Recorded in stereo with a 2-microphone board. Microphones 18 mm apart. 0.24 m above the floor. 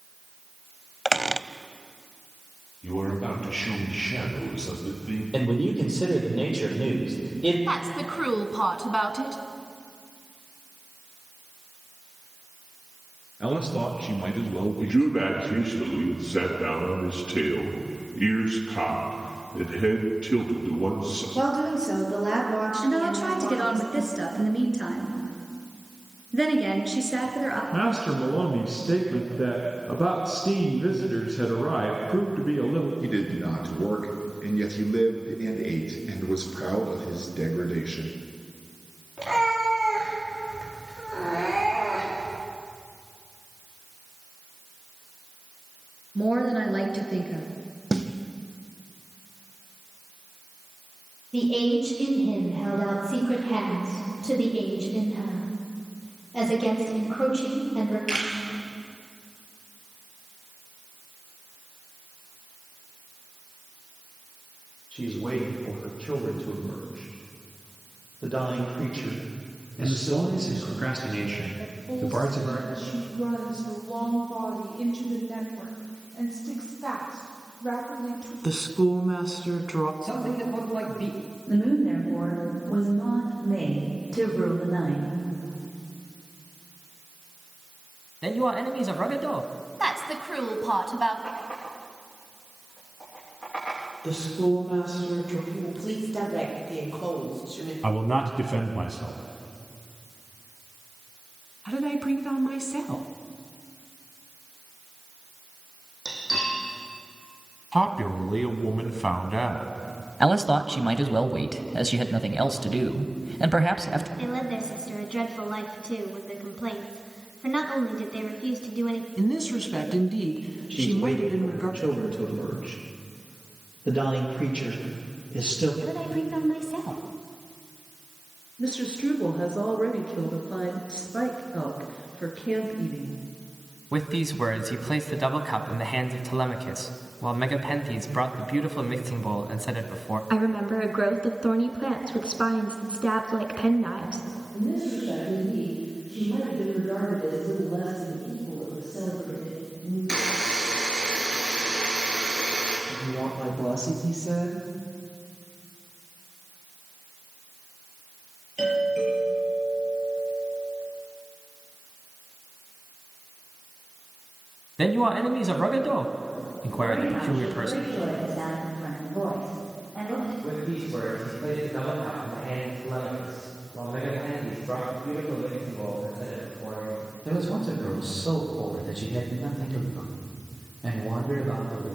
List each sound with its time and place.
1.1 s a squeak: 20° left (ahead or behind), 0.5 m
2.8 s a man speaking: 40° left (ahead or behind), 6 m
5.3 s a man speaking: 55° right (ahead or behind), 6.5 m
7.7 s a woman speaking: 25° left (ahead or behind), 1.8 m
13.4 s a man speaking: 70° right (ahead or behind), 3 m
14.8 s a man speaking: 55° right (ahead or behind), 4 m
21.4 s a woman speaking: 45° right (ahead or behind), 5.5 m
22.8 s a woman speaking: 30° left (ahead or behind), 3.5 m
27.7 s a man speaking: 20° right (ahead or behind), 2 m
33.0 s a man speaking: 40° left (ahead or behind), 4 m
39.2 s a cat meowing: 40° right (ahead or behind), 10 m
46.1 s a woman speaking: 70° right (ahead or behind), 4 m
47.9 s a snare drum: 35° left (ahead or behind), 1.7 m
51.3 s a woman speaking: 30° left (ahead or behind), 7.5 m
58.1 s a camera shutter: 40° left (ahead or behind), 4.5 m
64.9 s a man speaking: 55° left (ahead or behind), 8 m
69.8 s a man speaking: 55° left (ahead or behind), 3 m
71.6 s a woman speaking: 45° left (ahead or behind), 7 m
78.4 s a woman speaking: 30° right (ahead or behind), 1.8 m
80.0 s a man speaking: 60° right (ahead or behind), 6 m
81.5 s a woman speaking: 15° left (ahead or behind), 9.5 m
88.2 s a man speaking: 25° right (ahead or behind), 1.5 m
89.8 s a woman speaking: centre (ahead or behind), 2.0 m
91.2 s a running tap: 50° left (ahead or behind), 10 m
94.0 s a woman speaking: 25° left (ahead or behind), 6.5 m
95.5 s a woman speaking: 10° right (ahead or behind), 7 m
97.8 s a man speaking: 20° left (ahead or behind), 1.4 m
101.7 s a woman speaking: 25° left (ahead or behind), 2.5 m
106.0 s cutlery clinking: 10° right (ahead or behind), 6 m
107.7 s a man speaking: 20° right (ahead or behind), 1.6 m
110.2 s a man speaking: 10° right (ahead or behind), 1.2 m
114.2 s a woman speaking: 55° right (ahead or behind), 2.5 m
119.2 s a woman speaking: 30° right (ahead or behind), 1.8 m
120.7 s a man speaking: 70° right (ahead or behind), 4.5 m
125.8 s a woman speaking: 5° left (ahead or behind), 1.5 m
128.6 s a woman speaking: 50° left (ahead or behind), 4 m
133.9 s a man speaking: 5° left (ahead or behind), 1.6 m
140.3 s a woman speaking: 60° right (ahead or behind), 2.5 m
144.5 s a woman speaking: 5° right (ahead or behind), 9.5 m
150.1 s a buzzer: 45° left (ahead or behind), 4.5 m
152.9 s a woman speaking: 40° left (ahead or behind), 5.5 m
158.6 s a doorbell: 30° left (ahead or behind), 8 m
164.8 s a man speaking: 10° left (ahead or behind), 1.5 m
166.7 s a woman speaking: 20° left (ahead or behind), 9.5 m
170.4 s a man speaking: 20° right (ahead or behind), 9 m
177.2 s a man speaking: 5° left (ahead or behind), 8 m